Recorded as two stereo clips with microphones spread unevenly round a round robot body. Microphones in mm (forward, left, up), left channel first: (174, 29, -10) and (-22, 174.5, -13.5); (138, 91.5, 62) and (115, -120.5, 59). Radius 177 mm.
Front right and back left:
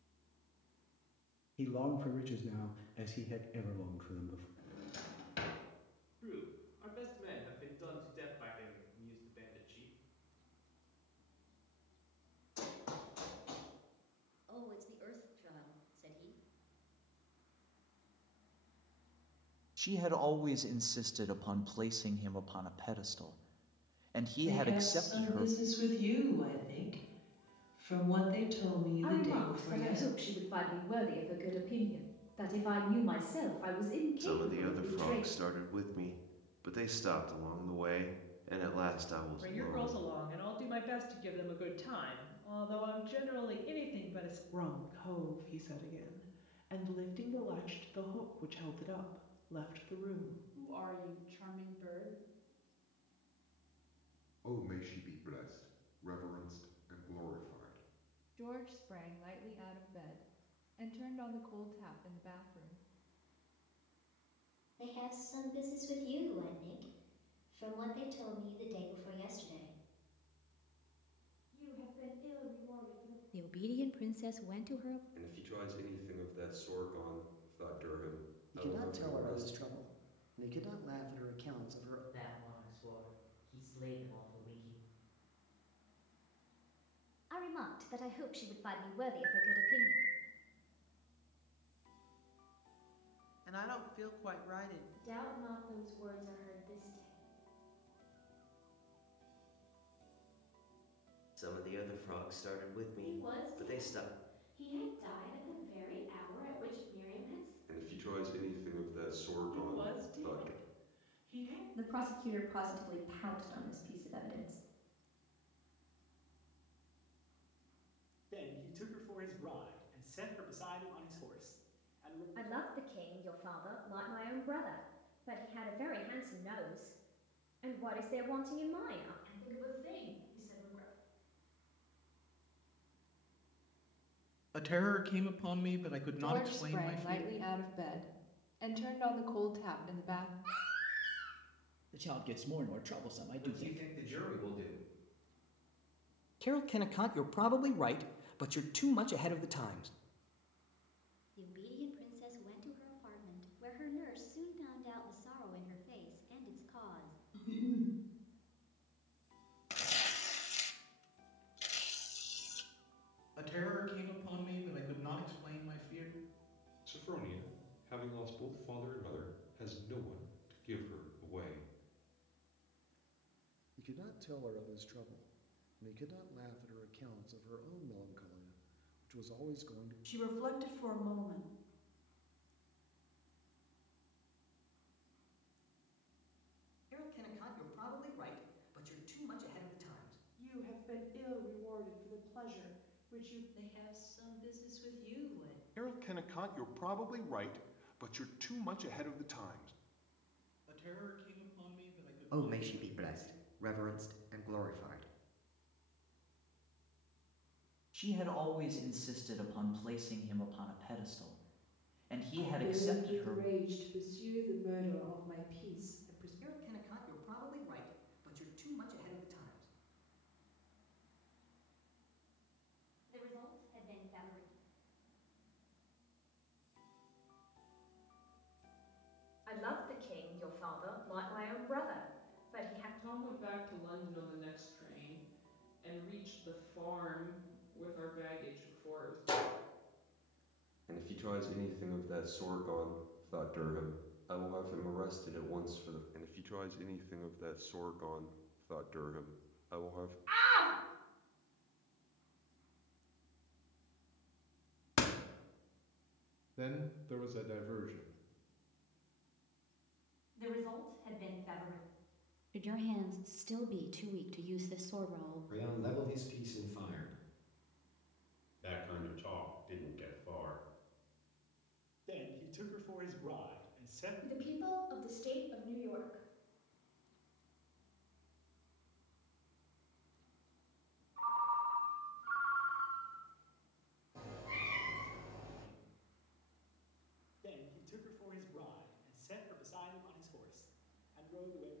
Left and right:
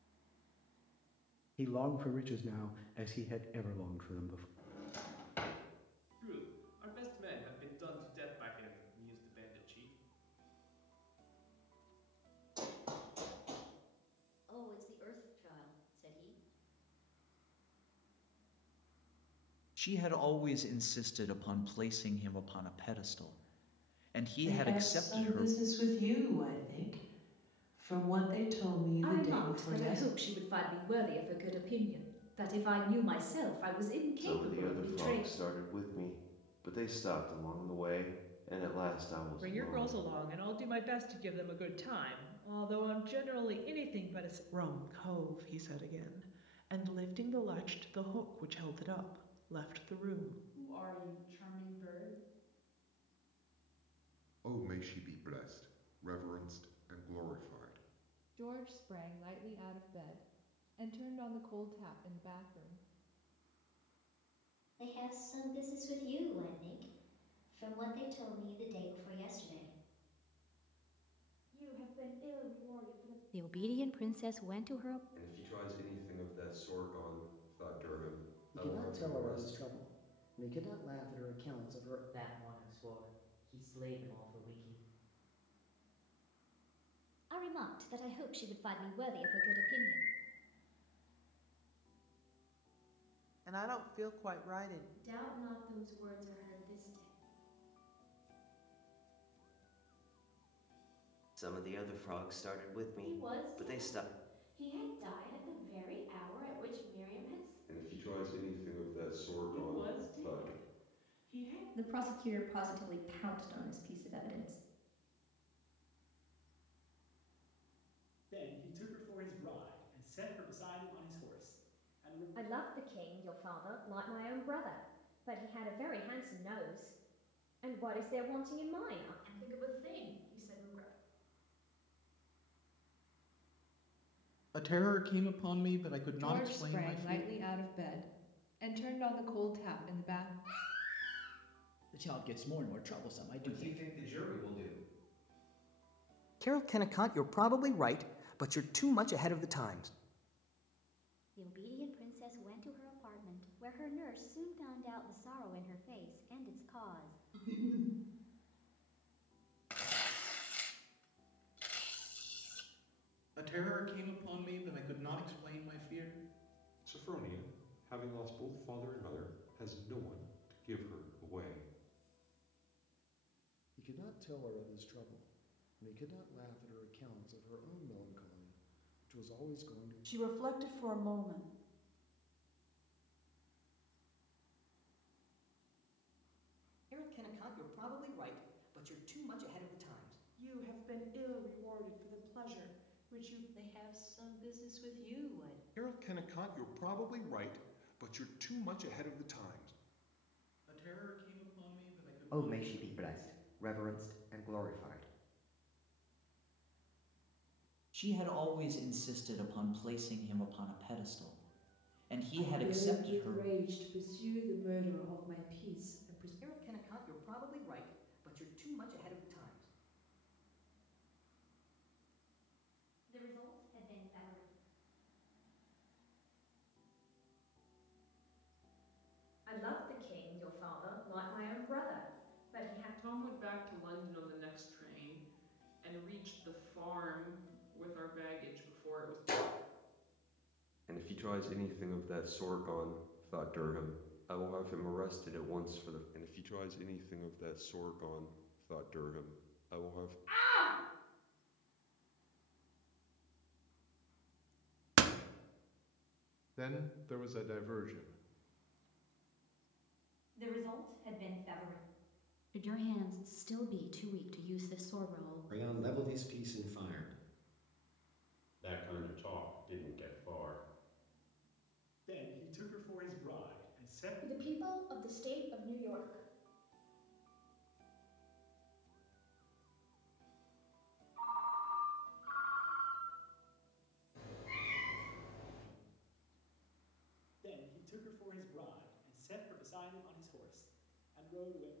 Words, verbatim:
He longed for riches now as he had ever longed for them before. True. Our best men have been done to death back in, mused the bandit chief. Oh, it's the Earth Child, said he. She had always insisted upon placing him upon a pedestal, and he they had accepted some her business with you, I think, from what they told me the I day before yesterday. I hoped she would find me worthy of her good opinion, that if I knew myself, I was incapable of betraying. Some of the other folk started with me, but they stopped along the way, and at last I was Bring your girls along, and I'll do my best to give them a good time, although I'm generally anything but a... Rum Cove, he said again, and lifting the latch to the hook which held it up, left the room. Who are you, charming bird? Oh, may she be blessed, reverenced, and glorified. George sprang lightly out of bed and turned on the cold tap in the bathroom. They have some business with you, I think, from what they told me the day before yesterday. You have been ill rewarded for the... The obedient princess went to her... And if he tries anything of that sort on, thought Durham, he could not tell her of his trouble, and he could not laugh at her accounts of her... That monarch swore he slayed them all for winking. I remarked that I hoped she would find me worthy of her good opinion. And I don't feel quite right in... Doubt not those words are heard this day. Some of the other frogs started with me, he was but dead. They stopped. He had died at the very hour at which Miriam had... And if he tries anything of that sort on... He was dead. He had... The prosecutor positively pounced on this piece of evidence. Then he took her for his bride and set her beside him on his horse. And I loved the king, your father, like my own brother, but he had a very handsome nose. And what is there wanting in mine? I can't think of a thing, he said regretfully. A terror came upon me, but I could not George explain my fear. George sprang lightly out of bed and turned on the cold tap in the bath. The child gets more and more troublesome, I do think. What do you think the jury will do? Carol Kennicott, you're probably right, but you're too much ahead of the times. The obedient princess went to her apartment, where her nurse soon found out the sorrow in her face and its cause. A terror came upon me, but I could not explain my fear. Sophronia, having lost both father and mother, has no one to give her away. He could not tell her of his trouble, and he could not laugh at her accounts of her own melancholia, which was always going to... She reflected for a moment. Carol Kennicott, you're probably right, but you're too much ahead of the times. You have been ill rewarded for the pleasure which you... They have some business with you, I... Carol Kennicott, you're probably right, but you're too much ahead of the times. A terror came upon me, but I could... Oh, may she be blessed, reverenced, and glorified. She had always insisted upon placing him upon a pedestal, and he I had accepted her... rage to pursue the murderer of my peace and... Carol Kennicott, you're probably right, but you're too much ahead of the times. The result had been favorable. I loved the king, your father, like my own brother, but he had... Tom went back to London on the next train and reached the farm with our baggage before it was... And if he tries anything of that sort on, thought Durham, I will have him arrested at once for the... And if he tries anything of that sort on, thought Durham, I will have... Ah! Then there was a diversion. The result had been favorable. Should your hands still be too weak to use this sword, Raoul? Rayon leveled his piece and fired. That kind of talk didn't get far. Then he took her for his bride and set... To the people of the state of New York. Then he took her for his bride and set her beside him on his horse and rode away.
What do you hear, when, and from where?
1.6 s a man speaking: 5° left, 0.8 m
4.6 s a drawer: 5° left, 1.6 m
6.2 s a man speaking: 105° right, 2.0 m
12.6 s running footsteps: 25° right, 1.8 m; by 13.7 s 40° right, 3.5 m
14.5 s a woman speaking: 110° left, 1.7 m
19.8 s a man speaking: 75° left, 0.6 m
24.4 s a woman speaking: 10° left, 4 m
29.0 s a woman speaking: 110° right, 1.6 m
34.2 s a man speaking: 155° left, 0.8 m
39.4 s a woman speaking: 80° right, 1.1 m
44.5 s a woman speaking: 100° right, 0.7 m
50.5 s a woman speaking: 90° left, 4 m
54.4 s a man speaking: 90° right, 0.9 m
58.4 s a woman speaking: 135° right, 0.5 m
64.8 s a woman speaking: 25° left, 5 m
71.5 s a woman speaking: 30° right, 4 m
73.3 s a woman speaking: straight ahead, 0.7 m
75.2 s a man speaking: 105° left, 2.5 m
78.5 s a man speaking: 160° left, 1.1 m
82.1 s a man speaking: 25° right, 2.5 m
87.3 s a woman speaking: 125° right, 0.9 m
89.2 s an alarm: 110° left, 2.5 m
93.5 s a woman speaking: 20° right, 1.0 m
95.0 s a woman speaking: 105° right, 1.9 m
101.4 s a man speaking: 5° right, 1.9 m
103.0 s a woman speaking: 30° right, 4 m
107.7 s a man speaking: 140° left, 1.5 m
109.5 s a woman speaking: 130° left, 3.5 m
111.8 s a woman speaking: 145° right, 1.6 m
118.3 s a man speaking: 50° left, 2 m
122.3 s a man speaking: 155° right, 0.6 m
129.2 s a woman speaking: 85° right, 3 m
134.5 s a man speaking: 55° left, 0.8 m
136.2 s a woman speaking: 40° left, 1.6 m
140.4 s a baby crying: 130° left, 3 m
141.9 s a man speaking: 105° left, 0.7 m
143.4 s a man speaking: 40° left, 4.5 m
146.4 s a man speaking: 15° left, 0.5 m
151.4 s a woman speaking: 5° left, 1.5 m
157.3 s a giggle: 90° right, 2.0 m
159.7 s tearing paper: 5° left, 0.6 m
163.4 s a man speaking: 60° right, 2 m
166.9 s a man speaking: 10° left, 2.5 m
173.8 s a man speaking: 120° left, 0.8 m
180.1 s a woman speaking: 25° right, 1.6 m
186.9 s a man speaking: 35° right, 2 m
190.4 s a woman speaking: 120° right, 1.4 m
193.6 s a woman speaking: 10° right, 3 m
195.8 s a man speaking: 50° left, 1.1 m
200.7 s a man speaking: 85° left, 3 m
202.3 s a man speaking: 165° left, 0.8 m
207.9 s a man speaking: 135° right, 1.0 m
212.4 s a woman speaking: 145° right, 1.2 m
216.4 s a man speaking: straight behind, 1.4 m
223.1 s a woman speaking: 75° left, 5 m
229.5 s a man speaking: 50° left, 3 m
233.0 s a woman speaking: 105° right, 3 m
239.3 s a gunshot: 35° left, 1.5 m
240.9 s a man speaking: 170° right, 0.9 m
246.1 s a man speaking: 70° left, 0.6 m
250.3 s a shout: 145° left, 1.7 m
255.0 s a door slam: 80° right, 0.5 m
256.6 s a man speaking: straight behind, 0.6 m
260.4 s a woman speaking: 45° right, 5 m
262.5 s a woman speaking: 90° left, 1.2 m
265.5 s a man speaking: 70° right, 1.4 m
268.6 s a man speaking: 20° left, 4 m
272.1 s a man speaking: 85° left, 2.5 m
274.2 s a woman speaking: 25° right, 3.5 m
281.2 s a ringtone: 150° right, 0.8 m
284.1 s a cat meowing: 65° left, 5 m
287.4 s a man speaking: 25° left, 2.5 m